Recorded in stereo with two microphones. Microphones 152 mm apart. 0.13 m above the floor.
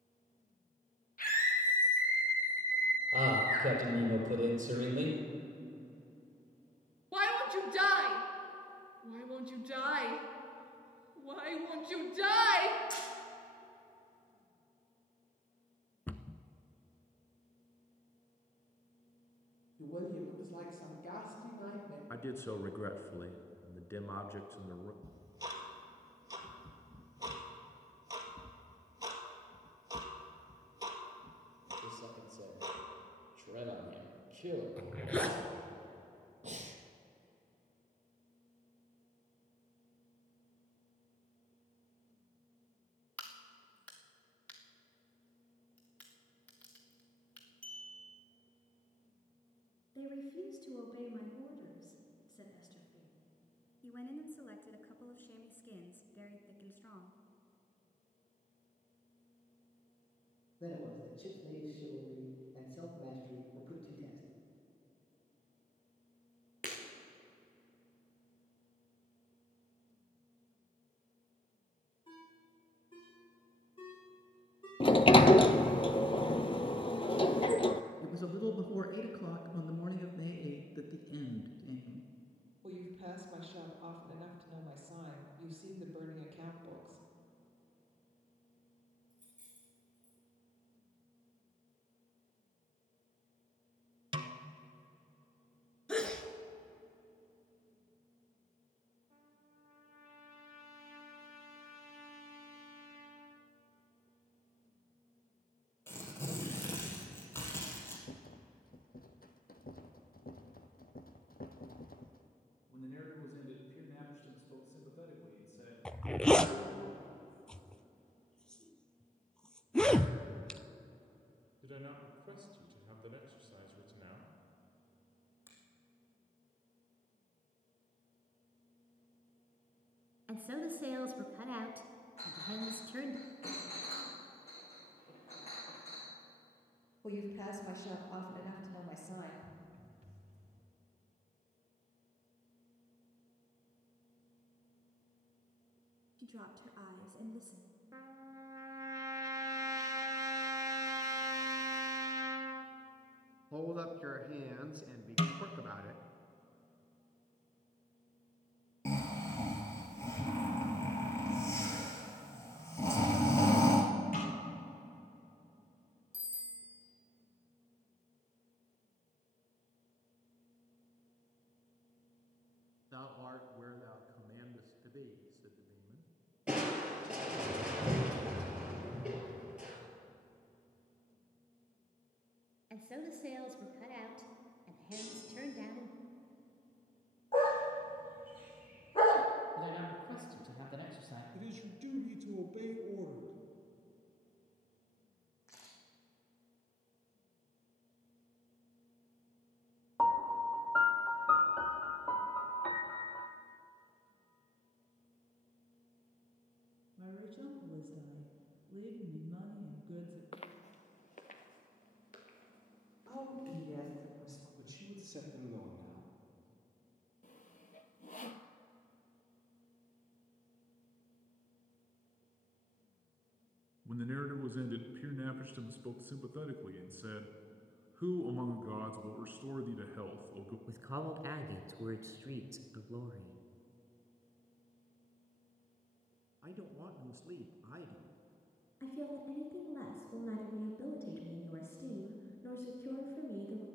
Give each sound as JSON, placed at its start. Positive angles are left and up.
{"t": 1.2, "sound": "a scream", "side_deg": 70, "distance_m": 4.0}
{"t": 3.1, "sound": "a man speaking", "side_deg": -50, "distance_m": 4.0}
{"t": 7.1, "sound": "a shout", "side_deg": -10, "distance_m": 1.8}
{"t": 12.9, "sound": "a camera shutter", "side_deg": 30, "distance_m": 4.5}
{"t": 16.1, "sound": "a cupboard door", "side_deg": 15, "distance_m": 0.5}
{"t": 19.8, "sound": "a woman speaking", "side_deg": 70, "distance_m": 4.0}
{"t": 22.1, "sound": "a man speaking", "side_deg": 15, "distance_m": 1.2}
{"t": 25.0, "sound": "ticking", "side_deg": -25, "distance_m": 1.7}
{"t": 31.8, "sound": "a man speaking", "side_deg": -55, "distance_m": 3.0}
{"t": 34.8, "sound": "a zipper", "side_deg": 10, "distance_m": 1.6}
{"t": 36.4, "sound": "breathing", "side_deg": -50, "distance_m": 1.4}
{"t": 43.2, "sound": "a crack", "side_deg": 10, "distance_m": 2.5}
{"t": 47.6, "sound": "a clink", "side_deg": 10, "distance_m": 1.9}
{"t": 50.0, "sound": "a woman speaking", "side_deg": 25, "distance_m": 2.0}
{"t": 53.8, "sound": "a woman speaking", "side_deg": 15, "distance_m": 1.3}
{"t": 60.6, "sound": "a man speaking", "side_deg": 40, "distance_m": 6.5}
{"t": 66.6, "sound": "breaking glass", "side_deg": 65, "distance_m": 4.0}
{"t": 72.1, "sound": "a ringtone", "side_deg": 35, "distance_m": 5.5}
{"t": 74.8, "sound": "a sliding door", "side_deg": 35, "distance_m": 0.7}
{"t": 78.0, "sound": "a man speaking", "side_deg": 25, "distance_m": 1.1}
{"t": 82.6, "sound": "a woman speaking", "side_deg": -45, "distance_m": 3.5}
{"t": 89.1, "sound": "keys jangling", "side_deg": 55, "distance_m": 6.0}
{"t": 94.1, "sound": "a snare drum", "side_deg": -35, "distance_m": 0.9}
{"t": 95.9, "sound": "a sneeze", "side_deg": 5, "distance_m": 1.4}
{"t": 99.1, "sound": "a trumpet", "side_deg": -45, "distance_m": 3.0}
{"t": 105.9, "sound": "tearing paper", "side_deg": 15, "distance_m": 2.5}
{"t": 108.1, "sound": "a rattle", "side_deg": 80, "distance_m": 1.1}
{"t": 112.7, "sound": "a man speaking", "side_deg": 45, "distance_m": 5.5}
{"t": 115.8, "sound": "a zipper", "side_deg": 5, "distance_m": 0.5}
{"t": 121.6, "sound": "a man speaking", "side_deg": -30, "distance_m": 2.5}
{"t": 125.5, "sound": "a finger snap", "side_deg": 15, "distance_m": 4.0}
{"t": 130.3, "sound": "a woman speaking", "side_deg": -10, "distance_m": 1.4}
{"t": 132.2, "sound": "a clink", "side_deg": 45, "distance_m": 5.5}
{"t": 137.0, "sound": "a woman speaking", "side_deg": 20, "distance_m": 3.0}
{"t": 139.4, "sound": "footsteps", "side_deg": -40, "distance_m": 2.0}
{"t": 146.2, "sound": "a woman speaking", "side_deg": -30, "distance_m": 1.1}
{"t": 147.9, "sound": "a trumpet", "side_deg": -25, "distance_m": 1.0}
{"t": 153.5, "sound": "a man speaking", "side_deg": -10, "distance_m": 1.0}
{"t": 155.2, "sound": "a snare drum", "side_deg": 45, "distance_m": 0.8}
{"t": 158.8, "sound": "snoring", "side_deg": 20, "distance_m": 1.8}
{"t": 164.1, "sound": "a snare drum", "side_deg": 65, "distance_m": 6.0}
{"t": 166.1, "sound": "a bicycle bell", "side_deg": 20, "distance_m": 4.5}
{"t": 172.9, "sound": "a man speaking", "side_deg": -25, "distance_m": 1.4}
{"t": 176.5, "sound": "crushing", "side_deg": -5, "distance_m": 2.5}
{"t": 182.7, "sound": "a woman speaking", "side_deg": -5, "distance_m": 2.0}
{"t": 184.9, "sound": "a chime", "side_deg": 70, "distance_m": 5.0}
{"t": 187.3, "sound": "a dog barking", "side_deg": 35, "distance_m": 2.5}
{"t": 189.6, "sound": "a man speaking", "side_deg": 30, "distance_m": 3.0}
{"t": 191.3, "sound": "a man speaking", "side_deg": -50, "distance_m": 1.6}
{"t": 195.5, "sound": "a camera shutter", "side_deg": 20, "distance_m": 3.0}
{"t": 200.0, "sound": "a piano", "side_deg": 5, "distance_m": 1.1}
{"t": 207.0, "sound": "a woman speaking", "side_deg": -35, "distance_m": 1.9}
{"t": 210.3, "sound": "footsteps", "side_deg": 40, "distance_m": 0.8}
{"t": 213.1, "sound": "a woman speaking", "side_deg": 20, "distance_m": 6.5}
{"t": 214.6, "sound": "a man speaking", "side_deg": -25, "distance_m": 3.0}
{"t": 217.2, "sound": "sawing", "side_deg": 60, "distance_m": 0.7}
{"t": 223.8, "sound": "a man speaking", "side_deg": -15, "distance_m": 1.2}
{"t": 230.7, "sound": "a man speaking", "side_deg": -20, "distance_m": 1.1}
{"t": 236.4, "sound": "a man speaking", "side_deg": -20, "distance_m": 1.2}
{"t": 238.8, "sound": "a woman speaking", "side_deg": 15, "distance_m": 2.0}